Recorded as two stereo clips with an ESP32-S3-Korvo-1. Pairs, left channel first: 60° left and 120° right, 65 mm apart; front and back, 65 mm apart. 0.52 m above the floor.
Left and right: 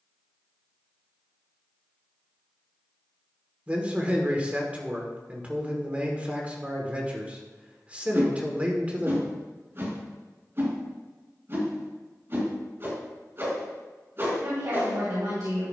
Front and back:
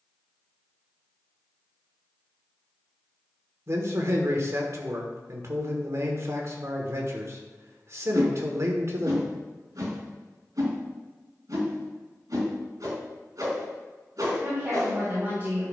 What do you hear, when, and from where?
3.7 s a man speaking: straight behind, 1.6 m
8.1 s a whoosh: 165° right, 3 m
14.4 s a woman speaking: 130° right, 2.5 m